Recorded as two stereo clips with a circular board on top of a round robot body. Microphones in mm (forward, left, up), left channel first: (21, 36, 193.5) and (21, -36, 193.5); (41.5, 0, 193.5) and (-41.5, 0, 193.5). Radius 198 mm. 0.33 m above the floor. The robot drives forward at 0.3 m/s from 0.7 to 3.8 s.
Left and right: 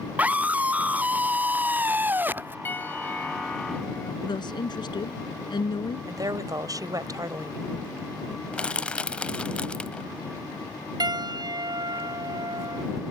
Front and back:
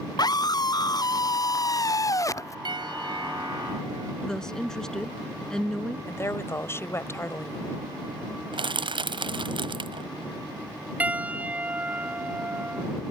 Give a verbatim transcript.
Thus interested and knowing. And there we go, she wept heartily.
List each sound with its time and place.
0.2 s a scream: 25° right; by 2.5 s 35° right
2.6 s a piano: 155° left
4.2 s a woman speaking: 80° left
6.1 s a woman speaking: 60° right
8.5 s crushing: 165° left
11.0 s a piano: 110° right